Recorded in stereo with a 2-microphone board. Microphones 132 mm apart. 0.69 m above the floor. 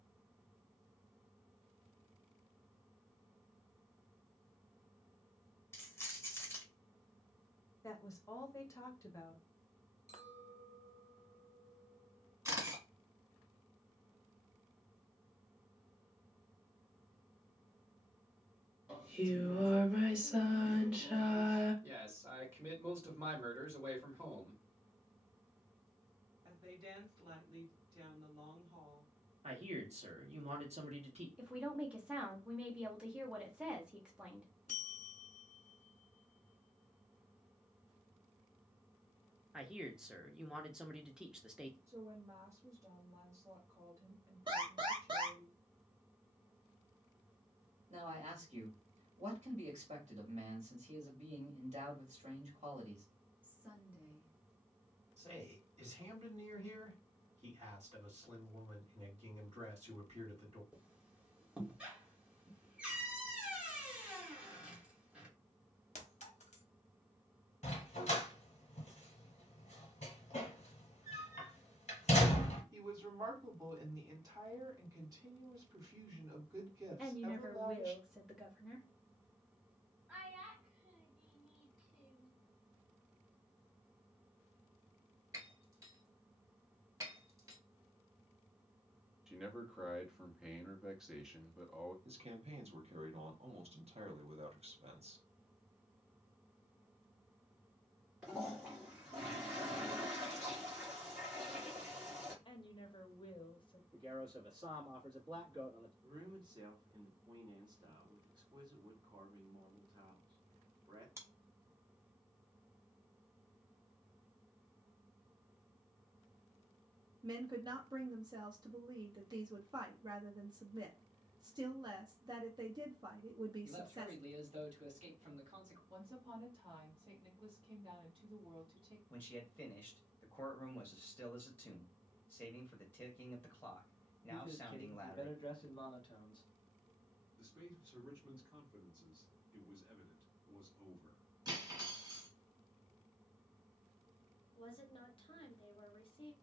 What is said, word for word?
That was all they talked about. You are my sunshine. Yes, I commit most of my murders away from home. As they danced lightly down the long hall. I heard, sir, you wanted somebody to teach. If we don't make a sound, we may be able to hear what it says, he explained. I heard, sir, you wanted somebody to teach the state. So when Mass was done, Lancelot called him and begged him for charity. Now I ask you, what can be expected of man since he is a being endowed with strange qualities? Sunday. Say, is Hampden near here? He asked of a slim woman in a gingham dress who appeared at the door. He was remarkable in the entire and continuous profusion of good gifts. And you never lavished... will, said the governor. I actually need to. She never cried from pain or vexation, but always... His campaigns were carried on almost entirely without expense. And you never will, said the Garros of Assam offers a black goat on the room itself in the Queen Anne style with exquisite wood carving marble tiles. Brett? Men could not bring themselves to believe that these would fight rather than submit. Still less that if they did fight, it would be successful. Left hurriedly as though to escape from the consequences. Once upon a time, Saint Nicholas came down into the world to take... When she had finished, the courtroom was as still as a tomb, saving for the ticking of the clock, now sounding louder. Better dressed in monotones. The spate of Sir Richmond's confidences, it was evident, was over. Was it not time they were received?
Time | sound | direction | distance
5.7 | keys jangling | 20° left (ahead or behind) | 0.6 m
7.8 | a woman speaking | 25° left (ahead or behind) | 0.7 m
10.1 | a clink | 65° right (ahead or behind) | 0.5 m
12.4 | a camera shutter | 25° right (ahead or behind) | 1.7 m
18.9 | singing | 10° right (ahead or behind) | 1.2 m
21.8 | a man speaking | 20° right (ahead or behind) | 1.2 m
26.4 | a woman speaking | 30° right (ahead or behind) | 1.6 m
29.4 | a man speaking | 55° right (ahead or behind) | 1.0 m
31.4 | a woman speaking | 10° right (ahead or behind) | 0.7 m
34.7 | a bell | 70° left (ahead or behind) | 0.7 m
39.5 | a man speaking | 5° right (ahead or behind) | 0.6 m
41.9 | a woman speaking | 25° right (ahead or behind) | 0.8 m
44.5 | an alarm | 35° right (ahead or behind) | 0.9 m
47.9 | a man speaking | 60° right (ahead or behind) | 1.4 m
53.4 | a woman speaking | 10° right (ahead or behind) | 1.1 m
55.2 | a man speaking | 50° right (ahead or behind) | 1.7 m
60.7 | a squeak | 10° right (ahead or behind) | 0.8 m
66.0 | a clink | 60° left (ahead or behind) | 0.8 m
67.6 | a dog barking | 65° left (ahead or behind) | 1.0 m
72.7 | a woman speaking | 25° right (ahead or behind) | 1.7 m
77.0 | a woman speaking | 5° right (ahead or behind) | 0.7 m
80.1 | a child speaking | 5° right (ahead or behind) | 1.2 m
85.3 | breaking glass | 30° right (ahead or behind) | 1.1 m
89.3 | a man speaking | 5° right (ahead or behind) | 0.7 m
92.0 | a man speaking | 55° right (ahead or behind) | 0.9 m
98.2 | a toilet flushing | 10° right (ahead or behind) | 1.6 m
102.5 | a woman speaking | 40° left (ahead or behind) | 0.6 m
103.9 | a man speaking | 35° right (ahead or behind) | 1.3 m
106.0 | a man speaking | 35° right (ahead or behind) | 1.0 m
111.2 | chewing | 20° right (ahead or behind) | 0.6 m
117.2 | a woman speaking | 35° right (ahead or behind) | 0.6 m
123.6 | a man speaking | 70° right (ahead or behind) | 1.7 m
125.9 | a woman speaking | 40° right (ahead or behind) | 1.2 m
129.1 | a man speaking | 15° left (ahead or behind) | 0.7 m
134.3 | a man speaking | 35° left (ahead or behind) | 0.7 m
137.4 | a man speaking | 15° right (ahead or behind) | 0.9 m
141.4 | cutlery clinking | 30° right (ahead or behind) | 1.0 m
144.6 | a woman speaking | 40° left (ahead or behind) | 0.8 m